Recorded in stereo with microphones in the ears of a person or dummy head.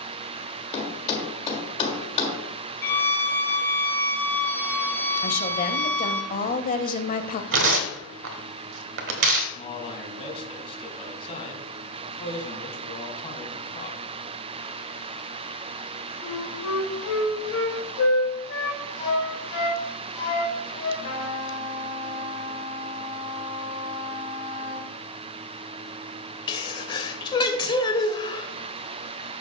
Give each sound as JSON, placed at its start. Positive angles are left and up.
{"t": 0.7, "sound": "a thud", "side_deg": 30, "distance_m": 1.9}
{"t": 2.8, "sound": "a violin", "side_deg": 10, "distance_m": 0.9}
{"t": 5.2, "sound": "a woman speaking", "side_deg": 45, "distance_m": 0.7}
{"t": 7.5, "sound": "tearing paper", "side_deg": -65, "distance_m": 1.1}
{"t": 9.6, "sound": "a man speaking", "side_deg": 30, "distance_m": 1.8}
{"t": 16.2, "sound": "a flute", "side_deg": 70, "distance_m": 3.5}
{"t": 21.0, "sound": "a trumpet", "side_deg": 40, "distance_m": 5.0}
{"t": 26.5, "sound": "a sneeze", "side_deg": 25, "distance_m": 1.0}